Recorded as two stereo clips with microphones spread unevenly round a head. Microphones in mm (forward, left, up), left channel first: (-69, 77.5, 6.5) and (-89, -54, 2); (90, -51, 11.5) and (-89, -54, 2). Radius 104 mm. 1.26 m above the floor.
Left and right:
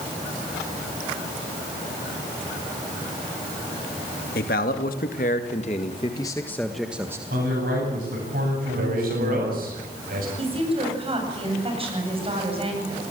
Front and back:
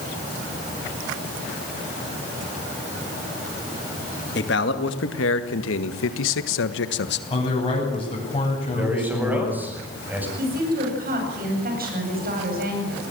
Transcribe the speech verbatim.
A ballot was prepared containing fifty-six subjects of... On their right was the former general... There is somewhere else. He seemed to have caught the infection of his daughter's anger.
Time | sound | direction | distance
4.3 | a man speaking | 45° left | 2.5 m
7.3 | a man speaking | 60° right | 10 m
8.7 | a man speaking | 100° right | 7.5 m
10.4 | a woman speaking | 145° right | 9 m